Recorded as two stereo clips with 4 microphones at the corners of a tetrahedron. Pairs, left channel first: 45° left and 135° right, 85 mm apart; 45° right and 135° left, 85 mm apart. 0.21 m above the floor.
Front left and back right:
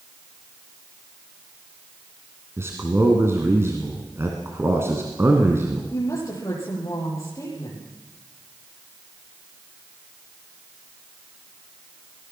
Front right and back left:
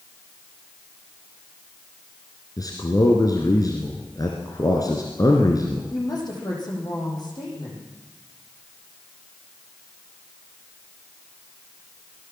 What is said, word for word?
This globe is reasonable. That cross is unreasonable. You must have heard some wrong statement.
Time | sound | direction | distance
2.6 | a man speaking | 80° right | 2.5 m
5.9 | a woman speaking | 10° right | 8.5 m